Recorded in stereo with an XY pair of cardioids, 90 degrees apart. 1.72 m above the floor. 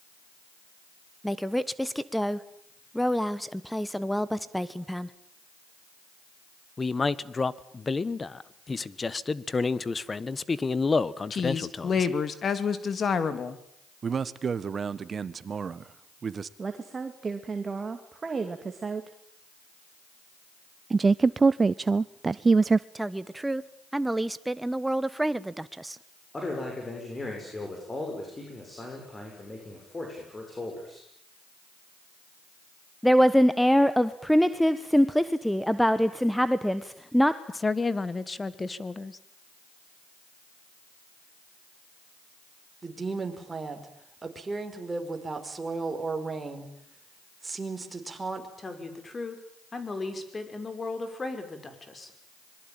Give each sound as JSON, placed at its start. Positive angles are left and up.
{"t": 1.2, "sound": "a woman speaking", "azimuth_deg": 5, "distance_m": 1.2}
{"t": 6.8, "sound": "a man speaking", "azimuth_deg": 30, "distance_m": 1.4}
{"t": 11.3, "sound": "a woman speaking", "azimuth_deg": 50, "distance_m": 3.0}
{"t": 14.0, "sound": "a man speaking", "azimuth_deg": -45, "distance_m": 1.5}
{"t": 16.6, "sound": "a woman speaking", "azimuth_deg": -35, "distance_m": 2.5}
{"t": 20.9, "sound": "a woman speaking", "azimuth_deg": -30, "distance_m": 0.5}
{"t": 22.9, "sound": "a woman speaking", "azimuth_deg": -10, "distance_m": 1.3}
{"t": 26.3, "sound": "a man speaking", "azimuth_deg": 25, "distance_m": 7.0}
{"t": 33.0, "sound": "a woman speaking", "azimuth_deg": 0, "distance_m": 1.2}
{"t": 37.5, "sound": "a woman speaking", "azimuth_deg": 25, "distance_m": 1.8}
{"t": 42.8, "sound": "a woman speaking", "azimuth_deg": -25, "distance_m": 5.0}
{"t": 48.6, "sound": "a woman speaking", "azimuth_deg": 30, "distance_m": 6.0}